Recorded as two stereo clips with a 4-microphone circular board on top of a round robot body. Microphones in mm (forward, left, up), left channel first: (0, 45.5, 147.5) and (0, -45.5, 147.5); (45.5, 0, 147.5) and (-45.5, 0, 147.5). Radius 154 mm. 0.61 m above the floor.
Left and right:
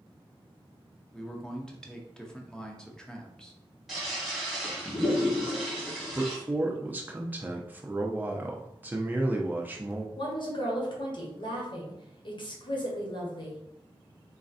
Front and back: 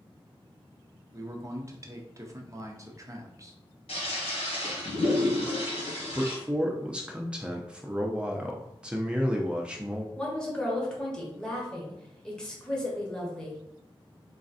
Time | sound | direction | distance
1.1 | a man speaking | 170° left | 0.9 m
3.9 | a toilet flushing | straight ahead | 1.3 m
6.2 | a man speaking | 120° right | 0.7 m
10.2 | a woman speaking | 80° left | 1.5 m